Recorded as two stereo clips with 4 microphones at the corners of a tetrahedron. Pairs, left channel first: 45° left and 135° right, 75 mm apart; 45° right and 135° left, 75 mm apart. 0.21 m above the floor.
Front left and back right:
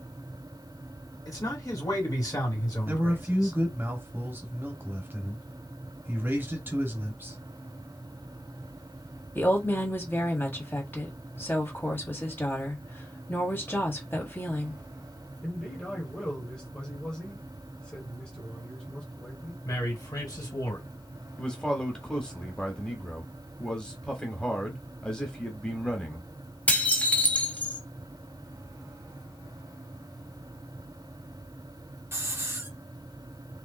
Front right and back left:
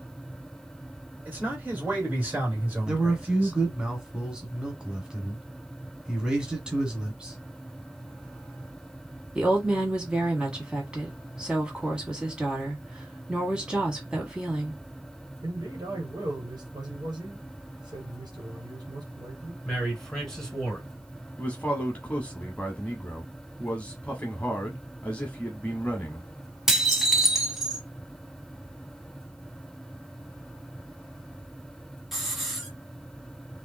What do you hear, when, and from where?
1.2 s a man speaking: 70° left, 2.5 m
2.9 s a man speaking: 160° right, 1.3 m
9.3 s a woman speaking: 70° left, 1.5 m
15.4 s a man speaking: 125° left, 1.8 m
19.6 s a man speaking: 35° left, 2.5 m
21.4 s a man speaking: 10° right, 1.0 m
26.7 s dishes clattering: 65° left, 0.9 m
32.1 s a hiss: 140° right, 1.2 m